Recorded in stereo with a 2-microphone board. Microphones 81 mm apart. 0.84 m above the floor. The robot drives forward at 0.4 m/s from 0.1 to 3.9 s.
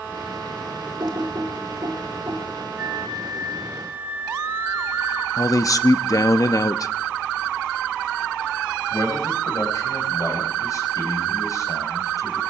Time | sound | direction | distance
1.0 | typing on a keyboard | 60° right (ahead or behind) | 1.7 m
2.8 | a flute | 25° right (ahead or behind) | 3 m
5.4 | a man speaking | 45° left (ahead or behind) | 0.7 m
8.9 | a man speaking | 40° left (ahead or behind) | 4 m